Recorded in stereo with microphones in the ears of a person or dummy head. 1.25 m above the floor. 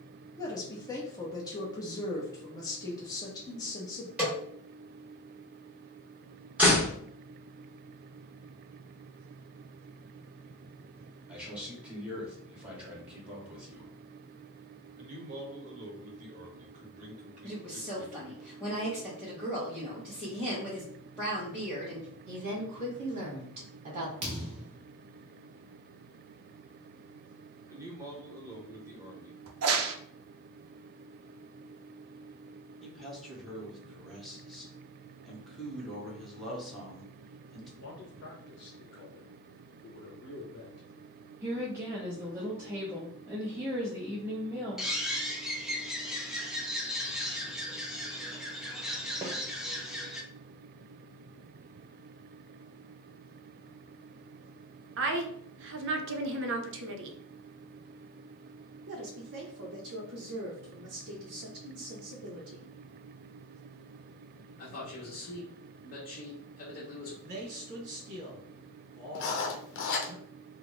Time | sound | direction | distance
0.4 | a woman speaking | 15° left (ahead or behind) | 0.8 m
4.2 | a snare drum | 10° right (ahead or behind) | 1.6 m
6.6 | a door slam | 5° right (ahead or behind) | 0.9 m
11.3 | a man speaking | 10° right (ahead or behind) | 1.5 m
15.0 | a man speaking | 45° right (ahead or behind) | 1.3 m
17.4 | a woman speaking | 5° left (ahead or behind) | 1.3 m
22.3 | a woman speaking | 40° right (ahead or behind) | 1.8 m
24.2 | a thud | 20° right (ahead or behind) | 0.5 m
27.7 | a man speaking | 15° right (ahead or behind) | 0.7 m
29.5 | a crack | 80° right | 0.5 m
32.8 | a man speaking | centre (ahead or behind) | 1.0 m
37.8 | a man speaking | 65° left (ahead or behind) | 0.9 m
41.4 | a woman speaking | 15° right (ahead or behind) | 0.6 m
44.8 | a bird | 5° right (ahead or behind) | 0.5 m
49.2 | a snare drum | 15° right (ahead or behind) | 0.9 m
55.0 | a woman speaking | 65° right (ahead or behind) | 0.7 m
58.9 | a woman speaking | 60° right (ahead or behind) | 0.7 m
64.6 | a man speaking | 45° left (ahead or behind) | 1.0 m
67.2 | a man speaking | 45° right (ahead or behind) | 1.8 m
69.2 | writing | 65° left (ahead or behind) | 0.7 m